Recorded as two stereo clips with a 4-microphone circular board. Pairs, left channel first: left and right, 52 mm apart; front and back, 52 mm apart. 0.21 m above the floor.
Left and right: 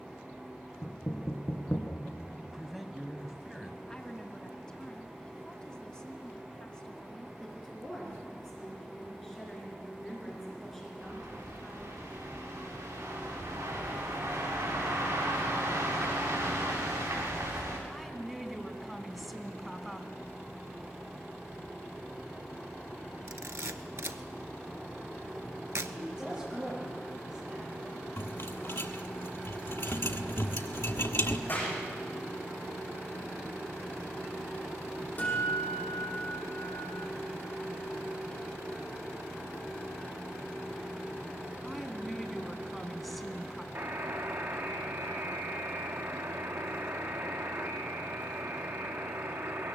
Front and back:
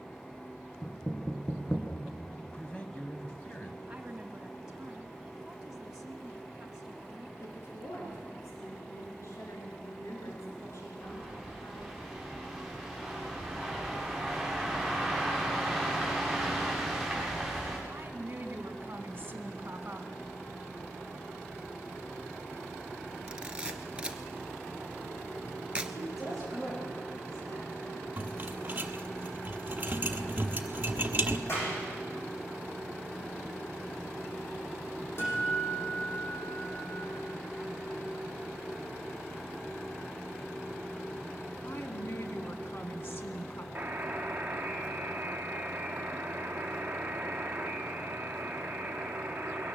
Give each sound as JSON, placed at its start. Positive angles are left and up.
{"t": 0.8, "sound": "knocking", "azimuth_deg": 55, "distance_m": 2.0}
{"t": 2.4, "sound": "a man speaking", "azimuth_deg": -10, "distance_m": 1.2}
{"t": 3.9, "sound": "a woman speaking", "azimuth_deg": 125, "distance_m": 1.3}
{"t": 7.4, "sound": "a woman speaking", "azimuth_deg": 5, "distance_m": 4.0}
{"t": 11.0, "sound": "a bird", "azimuth_deg": -85, "distance_m": 8.5}
{"t": 17.9, "sound": "a woman speaking", "azimuth_deg": 180, "distance_m": 1.5}
{"t": 23.3, "sound": "a camera shutter", "azimuth_deg": -110, "distance_m": 0.8}
{"t": 25.9, "sound": "a woman speaking", "azimuth_deg": -20, "distance_m": 8.0}
{"t": 28.2, "sound": "a rattle", "azimuth_deg": 125, "distance_m": 1.2}
{"t": 31.5, "sound": "a clap", "azimuth_deg": 40, "distance_m": 9.0}
{"t": 35.2, "sound": "a guitar", "azimuth_deg": 30, "distance_m": 7.0}
{"t": 41.6, "sound": "a woman speaking", "azimuth_deg": 0, "distance_m": 1.6}
{"t": 43.8, "sound": "a buzzer", "azimuth_deg": -115, "distance_m": 1.7}